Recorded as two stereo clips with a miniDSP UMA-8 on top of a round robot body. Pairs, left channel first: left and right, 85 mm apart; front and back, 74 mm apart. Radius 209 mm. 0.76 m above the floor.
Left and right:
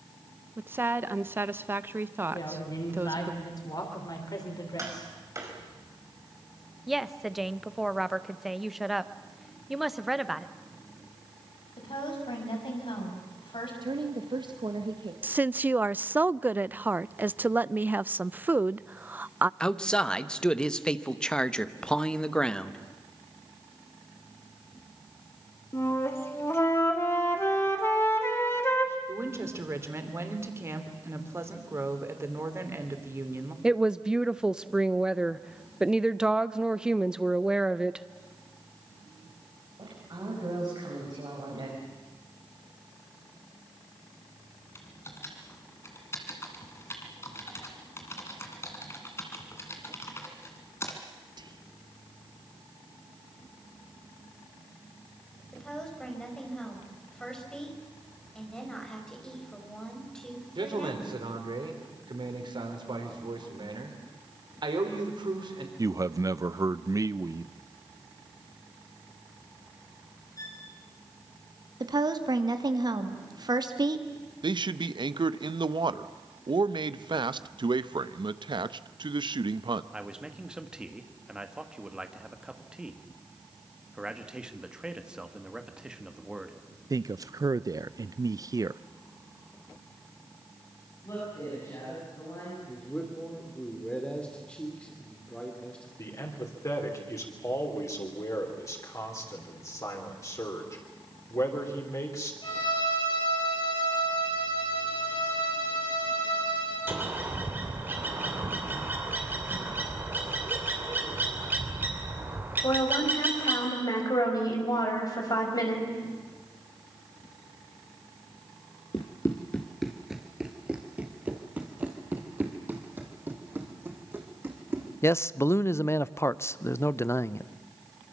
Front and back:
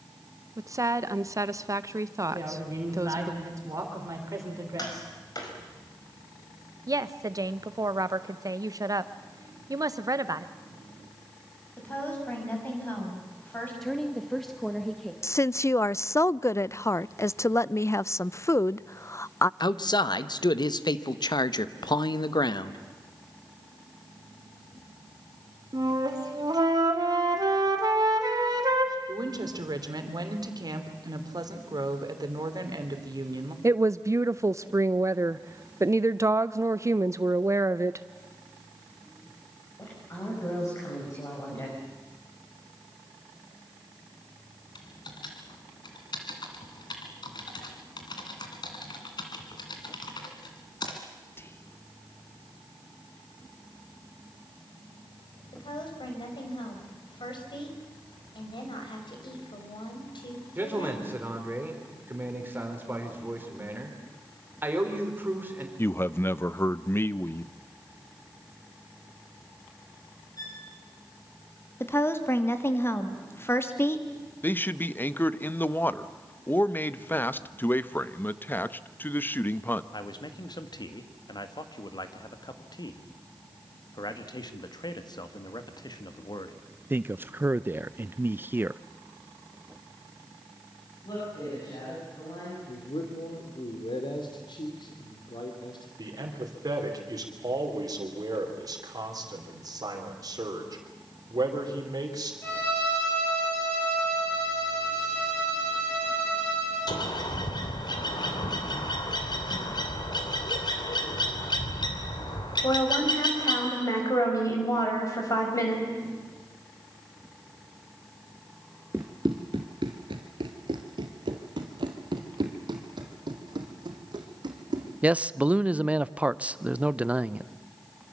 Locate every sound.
0.6 s a woman speaking: 150° right, 1.3 m
2.3 s a woman speaking: 130° left, 3.5 m
4.8 s tapping: 35° right, 5 m
6.9 s a woman speaking: straight behind, 1.3 m
11.8 s a woman speaking: 65° left, 6 m
13.8 s a woman speaking: 90° right, 1.7 m
15.2 s a woman speaking: 30° right, 0.5 m
19.6 s a man speaking: 10° left, 1.1 m
25.7 s a flute: 150° left, 3 m
29.1 s a woman speaking: 150° right, 3 m
33.6 s a woman speaking: 165° right, 0.7 m
39.8 s a woman speaking: 50° right, 6.5 m
44.8 s typing on a keyboard: 30° left, 2 m
51.4 s whispering: 60° right, 2 m
55.5 s a woman speaking: 5° left, 5.5 m
60.5 s a man speaking: 120° right, 4 m
65.8 s a man speaking: 55° right, 0.9 m
70.4 s a violin: 40° left, 8.5 m
71.8 s a woman speaking: 55° right, 2.5 m
74.4 s a man speaking: 65° right, 0.9 m
79.9 s a man speaking: 10° right, 2 m
86.9 s a man speaking: 125° right, 0.6 m
91.0 s a man speaking: 35° left, 9.5 m
92.7 s a man speaking: 10° left, 3 m
96.0 s a man speaking: 140° left, 3.5 m
102.4 s a violin: 60° left, 8.5 m
106.9 s a bird: 25° right, 3 m
112.6 s a woman speaking: 45° left, 5.5 m
118.9 s running footsteps: 115° left, 0.7 m; by 124.9 s 155° right, 3.5 m
125.0 s a man speaking: 120° left, 0.7 m